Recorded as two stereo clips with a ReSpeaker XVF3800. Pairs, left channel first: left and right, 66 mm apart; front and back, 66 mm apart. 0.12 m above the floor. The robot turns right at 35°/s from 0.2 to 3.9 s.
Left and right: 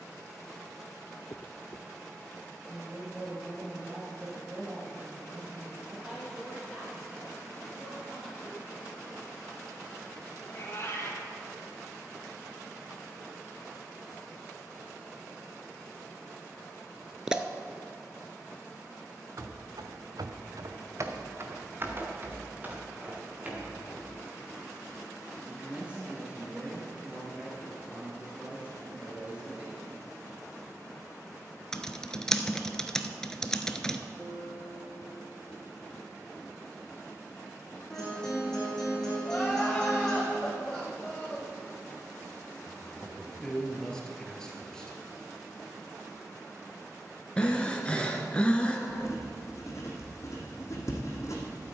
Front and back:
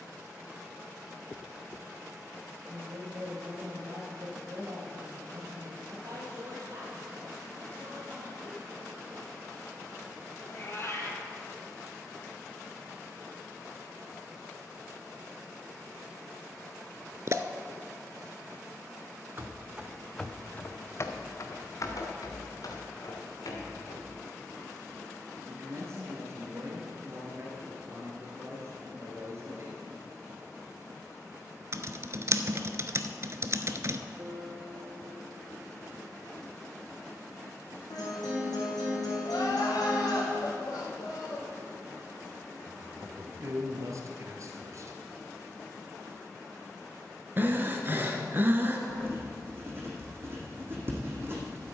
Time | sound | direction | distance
1.3 | a dropped coin | 50° left | 0.6 m
2.7 | a woman speaking | 160° left | 4 m
6.0 | a woman speaking | straight behind | 3 m
10.4 | a cat meowing | 45° left | 1.7 m
17.3 | a pop | 165° right | 0.5 m
19.4 | running footsteps | 130° right | 0.9 m
25.4 | a man speaking | 160° right | 2 m
31.7 | typing on a keyboard | 165° left | 0.5 m
34.2 | a guitar | 135° right | 1.5 m
37.9 | a guitar | 10° left | 4 m
39.2 | crying | 10° left | 3.5 m
42.6 | a man speaking | 165° left | 2 m
47.4 | breathing | 150° left | 1.1 m
48.9 | writing | 125° left | 2.5 m